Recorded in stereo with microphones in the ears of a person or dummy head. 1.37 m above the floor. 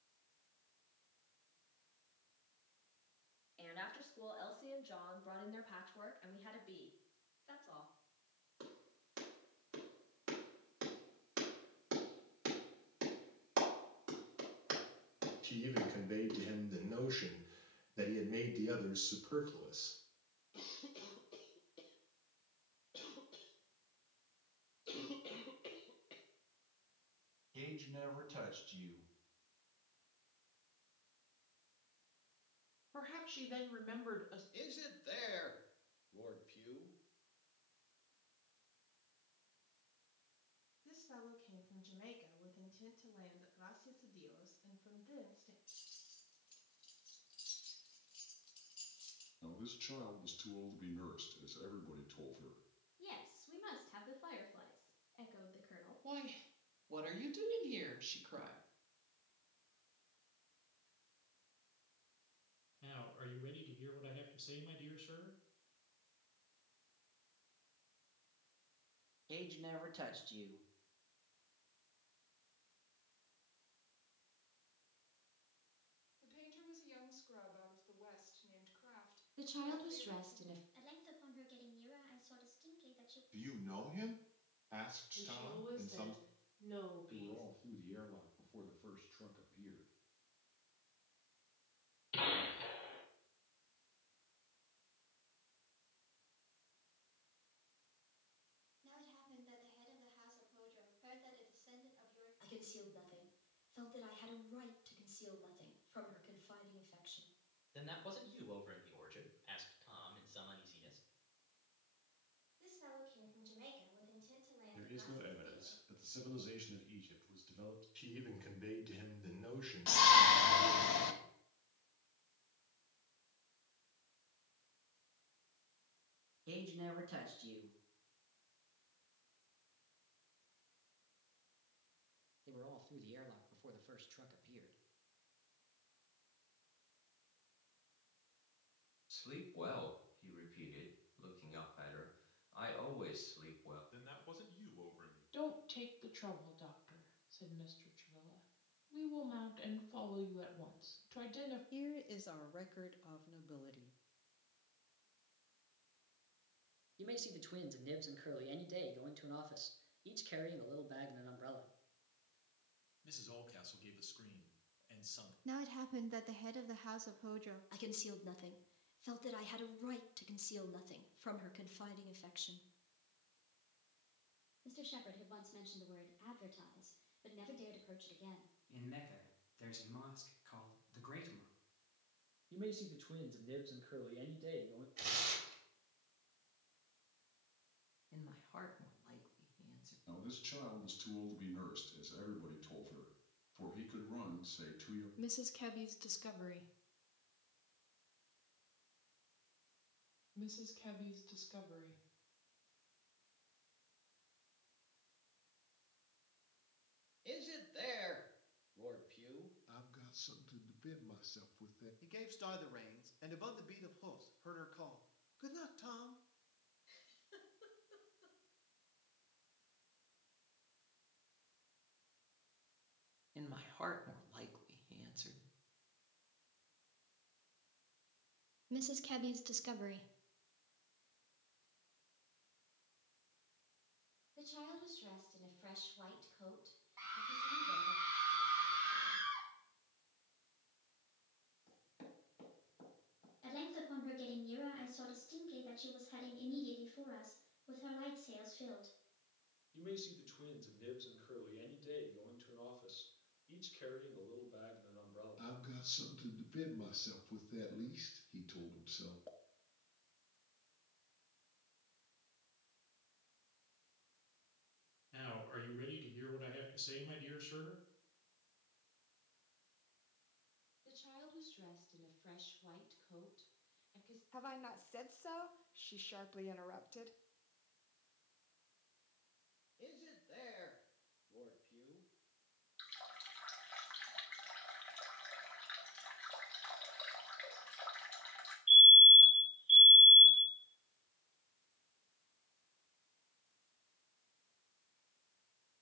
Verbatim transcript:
And after school, Elsie and John brought in their patchwork and we had a bee. That's all. She even conveyed to him the notion that he had made the others superfluous. Gage never touched you. Perhaps she then remembered a... Is it there, Lord Pugh? This fellow came from Jamaica with intent to land Gracias a Dios, and from thence to... Now this child was too old to be nursed, as everybody told her. Yes, we must have the fireflies, echoed the colonel. Why, what are you doing here? She cried. Now, are you ready to hear what I have to say, my dear sir? Gage never touched you. The painter was a young scrub out of the West named Kraft. The child was dressed in a... At length upon her getting nearer, I saw distinctly that she... Do you know him? Asked Stan in some... No, Beef. They were all through the airlock before the first truck appeared. Now it happened that the head of the House of Hodro heard that a descendant of your... I concealed nothing. Felt that I had a right to conceal nothing from her confiding affection. Then that wasn't you over in the orchard? Asked Tom in some uneasiness. This fellow came from Jamaica with intent to land... There is no evidence that the civilization of Egypt was developed. She even conveyed to him the notion... Gage never touched you. They were all through the airlock before the first truck appeared. Sleep well, he repeated, looking up at her. I always sleep well. Then that wasn't you over in the... Don't take the trouble, Doctor, said Mister Travilla. We will mount and follow you at once to identify... Here is our record of nobility. You may see the twins of Nibs and Curly any day going to an office, each carrying a little bag and an umbrella. Missus Oldcastle gave a scream, and something. Now it happened that the head of the House of Hodro... I concealed nothing. Felt that I had a right to conceal nothing from her confiding affection. Mister Shepherd had once mentioned the word advertise, but never dared approach it again. In Mecca, there's a mosque called the Great Mosque. You may see the twins of Nibs and Curly any day going... In my heart, more likely, he answered. Now this child was too old to be nursed, as everybody told her, for he could run, say, two years... Missus Kebby's discovery. Missus Kebby's discovery. Is it there, Lord Pugh? I've got something to defend myself with that. He gave Star the reins, and above the beat of hoofs heard her call, "Good luck, Tom." In my heart, more likely, he answered. Missus Kebby's discovery. The child was dressed in a fresh white coat. A Cassandra had... At length upon her getting nearer, I saw distinctly that she was heading immediately for us, with her light sails filled. You may see the twins of Nibs and Curly any day going to an office, each carrying a little bag and an umbrella. I've got something to defend myself with at least, he told himself. Now, are you ready to hear what I have to say, my dear sir? The child was dressed in a fresh white coat. And cause... Have I not said so? She sharply interrupted. Is it there, Lord Pugh?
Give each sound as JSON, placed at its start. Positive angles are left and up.
{"t": 3.6, "sound": "a woman speaking", "side_deg": 0, "distance_m": 1.7}
{"t": 8.6, "sound": "a clap", "side_deg": -80, "distance_m": 1.8}
{"t": 15.4, "sound": "a man speaking", "side_deg": -20, "distance_m": 1.9}
{"t": 20.5, "sound": "a cough", "side_deg": 25, "distance_m": 1.0}
{"t": 27.5, "sound": "a man speaking", "side_deg": -30, "distance_m": 3.5}
{"t": 32.9, "sound": "a woman speaking", "side_deg": 25, "distance_m": 1.1}
{"t": 34.5, "sound": "a man speaking", "side_deg": 55, "distance_m": 1.2}
{"t": 40.9, "sound": "a woman speaking", "side_deg": 80, "distance_m": 1.2}
{"t": 45.7, "sound": "keys jangling", "side_deg": 25, "distance_m": 1.4}
{"t": 49.4, "sound": "a man speaking", "side_deg": 30, "distance_m": 2.5}
{"t": 53.0, "sound": "a woman speaking", "side_deg": 75, "distance_m": 1.0}
{"t": 56.0, "sound": "a woman speaking", "side_deg": -50, "distance_m": 1.3}
{"t": 62.8, "sound": "a man speaking", "side_deg": 40, "distance_m": 1.9}
{"t": 69.3, "sound": "a man speaking", "side_deg": -25, "distance_m": 1.0}
{"t": 76.2, "sound": "a woman speaking", "side_deg": 80, "distance_m": 2.5}
{"t": 79.4, "sound": "a woman speaking", "side_deg": -80, "distance_m": 1.3}
{"t": 80.7, "sound": "a woman speaking", "side_deg": -5, "distance_m": 3.0}
{"t": 83.3, "sound": "a man speaking", "side_deg": -15, "distance_m": 2.5}
{"t": 85.2, "sound": "a woman speaking", "side_deg": 5, "distance_m": 4.0}
{"t": 87.1, "sound": "a man speaking", "side_deg": 10, "distance_m": 1.1}
{"t": 92.1, "sound": "a gunshot", "side_deg": 50, "distance_m": 2.5}
{"t": 98.8, "sound": "a woman speaking", "side_deg": -30, "distance_m": 3.5}
{"t": 102.4, "sound": "a woman speaking", "side_deg": 65, "distance_m": 2.5}
{"t": 107.7, "sound": "a man speaking", "side_deg": 5, "distance_m": 4.0}
{"t": 112.6, "sound": "a woman speaking", "side_deg": -55, "distance_m": 2.5}
{"t": 114.7, "sound": "a man speaking", "side_deg": -45, "distance_m": 1.4}
{"t": 118.0, "sound": "a man speaking", "side_deg": 0, "distance_m": 1.2}
{"t": 119.9, "sound": "a shout", "side_deg": 80, "distance_m": 0.8}
{"t": 126.5, "sound": "a man speaking", "side_deg": -75, "distance_m": 1.1}
{"t": 132.5, "sound": "a man speaking", "side_deg": -65, "distance_m": 1.0}
{"t": 139.1, "sound": "a man speaking", "side_deg": 65, "distance_m": 3.0}
{"t": 143.9, "sound": "a man speaking", "side_deg": 75, "distance_m": 1.8}
{"t": 145.3, "sound": "a woman speaking", "side_deg": 25, "distance_m": 3.0}
{"t": 151.7, "sound": "a woman speaking", "side_deg": 25, "distance_m": 0.5}
{"t": 157.0, "sound": "a man speaking", "side_deg": -65, "distance_m": 0.8}
{"t": 163.0, "sound": "a man speaking", "side_deg": 75, "distance_m": 1.3}
{"t": 165.4, "sound": "a woman speaking", "side_deg": -65, "distance_m": 0.5}
{"t": 167.7, "sound": "a woman speaking", "side_deg": 70, "distance_m": 0.9}
{"t": 174.7, "sound": "a woman speaking", "side_deg": 40, "distance_m": 1.2}
{"t": 178.7, "sound": "a man speaking", "side_deg": 85, "distance_m": 1.7}
{"t": 182.5, "sound": "a man speaking", "side_deg": -30, "distance_m": 0.7}
{"t": 185.0, "sound": "tearing paper", "side_deg": -50, "distance_m": 2.5}
{"t": 188.1, "sound": "a woman speaking", "side_deg": 65, "distance_m": 0.8}
{"t": 190.1, "sound": "a man speaking", "side_deg": 30, "distance_m": 3.5}
{"t": 195.2, "sound": "a woman speaking", "side_deg": 85, "distance_m": 0.9}
{"t": 200.3, "sound": "a woman speaking", "side_deg": 20, "distance_m": 1.4}
{"t": 207.2, "sound": "a man speaking", "side_deg": -5, "distance_m": 1.6}
{"t": 209.7, "sound": "a man speaking", "side_deg": 70, "distance_m": 0.7}
{"t": 212.0, "sound": "a man speaking", "side_deg": 75, "distance_m": 0.9}
{"t": 216.9, "sound": "a giggle", "side_deg": 50, "distance_m": 1.5}
{"t": 223.3, "sound": "a woman speaking", "side_deg": -10, "distance_m": 1.0}
{"t": 228.7, "sound": "a woman speaking", "side_deg": -65, "distance_m": 0.6}
{"t": 234.4, "sound": "a woman speaking", "side_deg": 15, "distance_m": 3.0}
{"t": 237.0, "sound": "a scream", "side_deg": -15, "distance_m": 1.0}
{"t": 241.7, "sound": "knocking", "side_deg": 40, "distance_m": 4.0}
{"t": 243.4, "sound": "a woman speaking", "side_deg": 25, "distance_m": 3.0}
{"t": 249.7, "sound": "a man speaking", "side_deg": 45, "distance_m": 3.0}
{"t": 255.4, "sound": "a man speaking", "side_deg": 40, "distance_m": 2.5}
{"t": 259.3, "sound": "a pop", "side_deg": 5, "distance_m": 0.7}
{"t": 265.1, "sound": "a man speaking", "side_deg": 55, "distance_m": 3.0}
{"t": 270.9, "sound": "a woman speaking", "side_deg": 55, "distance_m": 3.5}
{"t": 274.3, "sound": "a woman speaking", "side_deg": 10, "distance_m": 0.6}
{"t": 279.8, "sound": "a man speaking", "side_deg": 40, "distance_m": 0.9}
{"t": 282.8, "sound": "a running tap", "side_deg": 10, "distance_m": 0.7}
{"t": 288.7, "sound": "a fire alarm", "side_deg": -10, "distance_m": 3.0}